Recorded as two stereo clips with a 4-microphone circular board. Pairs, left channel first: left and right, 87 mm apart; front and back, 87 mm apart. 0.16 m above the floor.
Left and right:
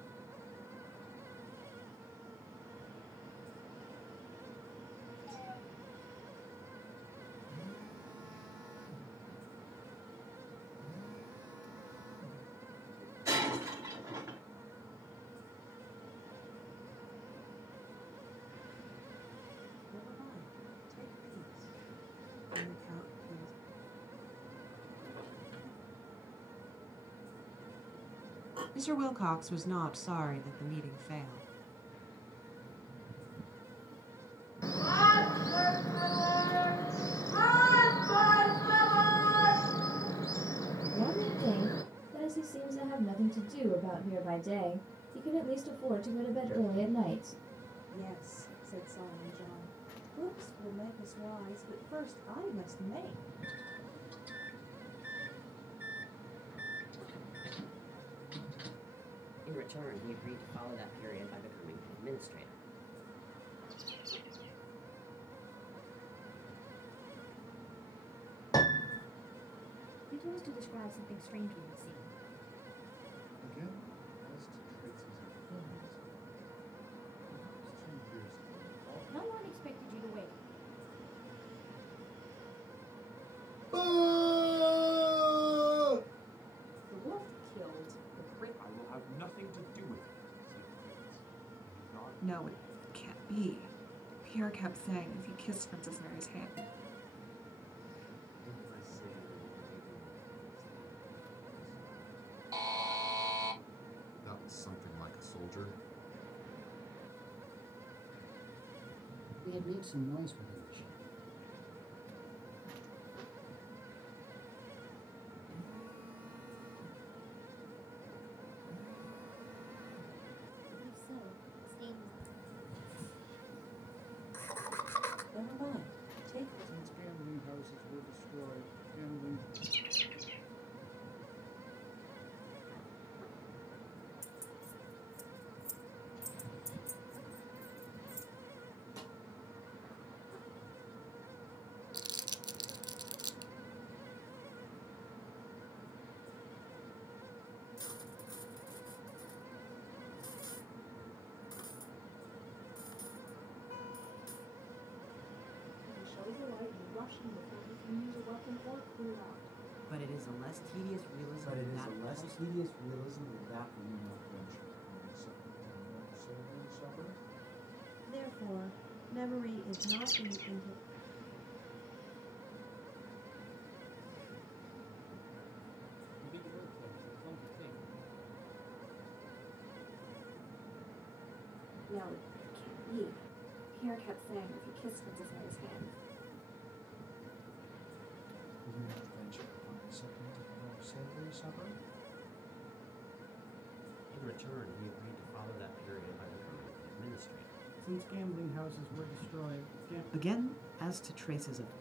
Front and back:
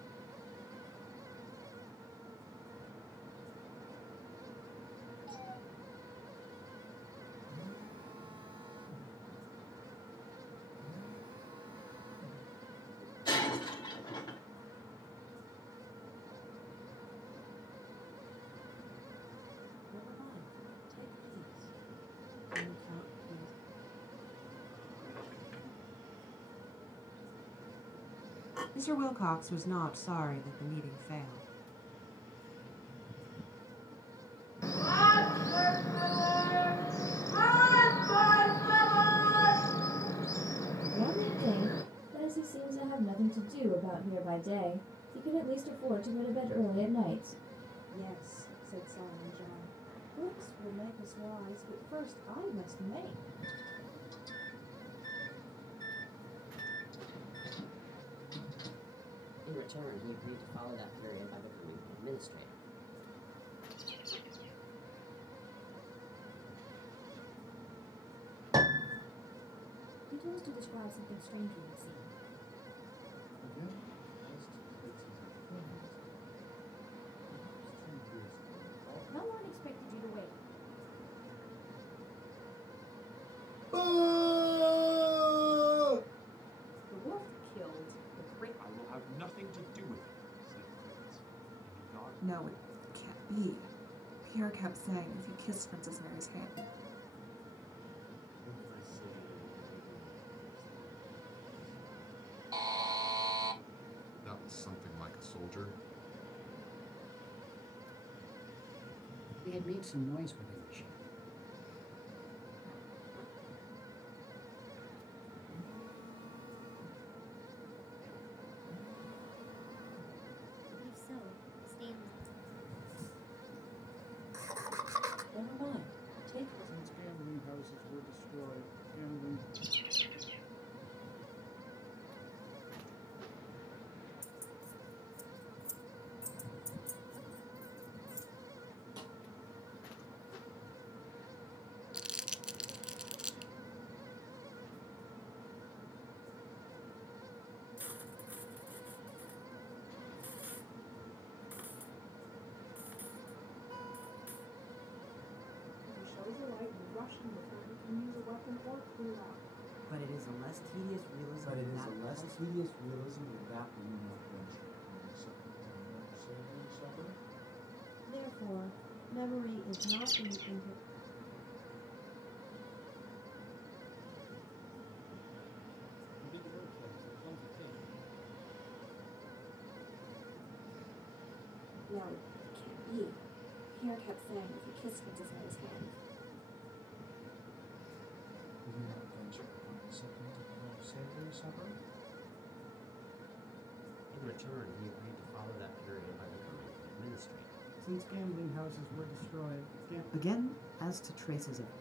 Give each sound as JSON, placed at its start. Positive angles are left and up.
{"t": 5.3, "sound": "a cat meowing", "azimuth_deg": -150, "distance_m": 5.5}
{"t": 7.5, "sound": "a phone buzzing", "azimuth_deg": -175, "distance_m": 5.5}
{"t": 13.2, "sound": "breaking glass", "azimuth_deg": -35, "distance_m": 3.0}
{"t": 19.9, "sound": "a woman speaking", "azimuth_deg": -145, "distance_m": 7.0}
{"t": 22.5, "sound": "a clunk", "azimuth_deg": -95, "distance_m": 2.0}
{"t": 28.8, "sound": "a woman speaking", "azimuth_deg": -10, "distance_m": 1.1}
{"t": 34.6, "sound": "a shout", "azimuth_deg": 45, "distance_m": 2.0}
{"t": 40.9, "sound": "a woman speaking", "azimuth_deg": 175, "distance_m": 5.5}
{"t": 47.9, "sound": "a woman speaking", "azimuth_deg": -145, "distance_m": 5.5}
{"t": 53.3, "sound": "a microwave", "azimuth_deg": -25, "distance_m": 2.0}
{"t": 59.5, "sound": "a man speaking", "azimuth_deg": -155, "distance_m": 2.5}
{"t": 63.7, "sound": "a bird", "azimuth_deg": -45, "distance_m": 2.0}
{"t": 68.5, "sound": "a piano", "azimuth_deg": 135, "distance_m": 1.5}
{"t": 70.1, "sound": "a woman speaking", "azimuth_deg": 170, "distance_m": 4.0}
{"t": 73.4, "sound": "a man speaking", "azimuth_deg": -5, "distance_m": 3.0}
{"t": 79.1, "sound": "a man speaking", "azimuth_deg": -25, "distance_m": 1.3}
{"t": 83.7, "sound": "a scream", "azimuth_deg": -135, "distance_m": 5.0}
{"t": 86.9, "sound": "a woman speaking", "azimuth_deg": -60, "distance_m": 1.9}
{"t": 88.6, "sound": "a man speaking", "azimuth_deg": 105, "distance_m": 1.2}
{"t": 92.2, "sound": "a woman speaking", "azimuth_deg": 165, "distance_m": 1.6}
{"t": 96.6, "sound": "a guitar", "azimuth_deg": -30, "distance_m": 3.5}
{"t": 98.4, "sound": "a man speaking", "azimuth_deg": -145, "distance_m": 7.0}
{"t": 102.5, "sound": "a buzzer", "azimuth_deg": -135, "distance_m": 1.4}
{"t": 104.2, "sound": "a man speaking", "azimuth_deg": 75, "distance_m": 1.6}
{"t": 109.4, "sound": "a man speaking", "azimuth_deg": -85, "distance_m": 3.0}
{"t": 115.5, "sound": "a phone buzzing", "azimuth_deg": -160, "distance_m": 6.0}
{"t": 120.8, "sound": "a woman speaking", "azimuth_deg": -90, "distance_m": 2.0}
{"t": 122.2, "sound": "laughter", "azimuth_deg": 145, "distance_m": 1.8}
{"t": 125.3, "sound": "a woman speaking", "azimuth_deg": -145, "distance_m": 6.0}
{"t": 126.7, "sound": "a man speaking", "azimuth_deg": -45, "distance_m": 2.0}
{"t": 129.5, "sound": "a bird", "azimuth_deg": 150, "distance_m": 1.7}
{"t": 134.2, "sound": "keys jangling", "azimuth_deg": -45, "distance_m": 3.0}
{"t": 139.0, "sound": "a snare drum", "azimuth_deg": -140, "distance_m": 6.5}
{"t": 141.9, "sound": "crumpling", "azimuth_deg": -100, "distance_m": 0.6}
{"t": 147.8, "sound": "cutlery clinking", "azimuth_deg": 115, "distance_m": 1.1}
{"t": 153.7, "sound": "a guitar", "azimuth_deg": -150, "distance_m": 6.5}
{"t": 155.9, "sound": "a woman speaking", "azimuth_deg": -130, "distance_m": 4.0}
{"t": 159.9, "sound": "a man speaking", "azimuth_deg": 175, "distance_m": 1.2}
{"t": 161.4, "sound": "a man speaking", "azimuth_deg": -140, "distance_m": 5.5}
{"t": 163.8, "sound": "a man speaking", "azimuth_deg": -140, "distance_m": 5.0}
{"t": 168.1, "sound": "a woman speaking", "azimuth_deg": -5, "distance_m": 1.9}
{"t": 169.7, "sound": "a bird", "azimuth_deg": 140, "distance_m": 0.9}
{"t": 176.2, "sound": "a man speaking", "azimuth_deg": -40, "distance_m": 4.0}
{"t": 181.9, "sound": "a woman speaking", "azimuth_deg": -165, "distance_m": 6.0}
{"t": 188.7, "sound": "a man speaking", "azimuth_deg": 180, "distance_m": 4.5}
{"t": 194.1, "sound": "a man speaking", "azimuth_deg": 140, "distance_m": 2.0}
{"t": 197.8, "sound": "a man speaking", "azimuth_deg": -145, "distance_m": 1.5}
{"t": 200.1, "sound": "a man speaking", "azimuth_deg": 5, "distance_m": 1.3}